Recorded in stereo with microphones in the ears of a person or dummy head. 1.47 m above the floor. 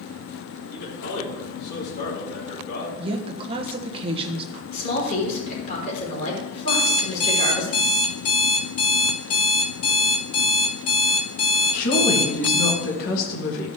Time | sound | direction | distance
0.7 | a man speaking | 50° left (ahead or behind) | 4.5 m
3.0 | a woman speaking | 30° right (ahead or behind) | 1.4 m
4.7 | a woman speaking | 40° left (ahead or behind) | 4.5 m
6.7 | an alarm clock | 30° left (ahead or behind) | 1.8 m
11.7 | a woman speaking | 50° left (ahead or behind) | 2.5 m